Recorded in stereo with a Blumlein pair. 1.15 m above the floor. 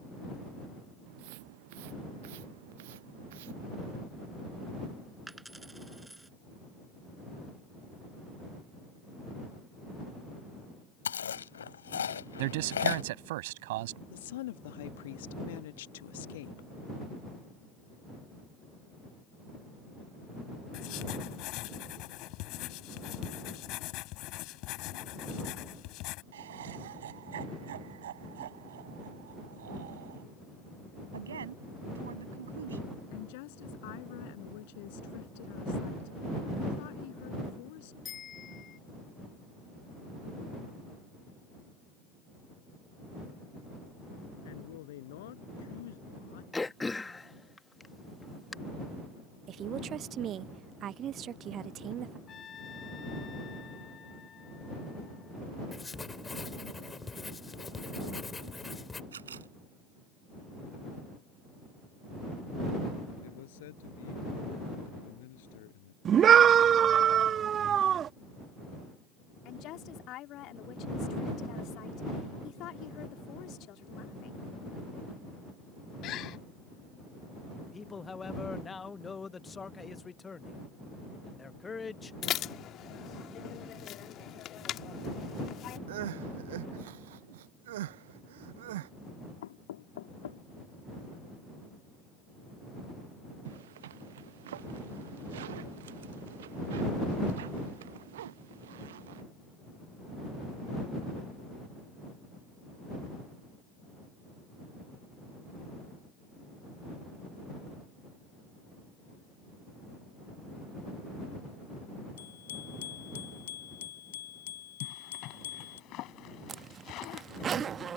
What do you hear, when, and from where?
1.1 s footsteps: 45° right; by 3.8 s 55° right
5.3 s a dropped coin: 5° right
11.1 s chewing: 65° left
12.4 s a man speaking: 50° right
14.1 s a woman speaking: 55° left
20.7 s writing: 40° left
26.3 s laughter: 60° right
31.1 s a woman speaking: 70° right
33.1 s a woman speaking: 50° left
38.0 s a bicycle bell: 25° left
44.5 s a man speaking: 55° left
46.5 s throat clearing: 10° left
49.5 s a woman speaking: 30° right
52.3 s a trumpet: 25° left
55.7 s writing: 10° left
59.1 s a camera shutter: 70° right
63.2 s a man speaking: 55° left
66.0 s a scream: 25° right
69.5 s a woman speaking: 35° left
76.0 s a bird: 35° left
77.7 s a man speaking: 15° left
82.2 s dishes clattering: 30° left
85.9 s crying: 55° right
89.4 s knocking: 60° left
93.5 s a zipper: 60° right
112.2 s a bicycle bell: 60° left
114.8 s a zipper: 35° left
116.5 s a zipper: 25° right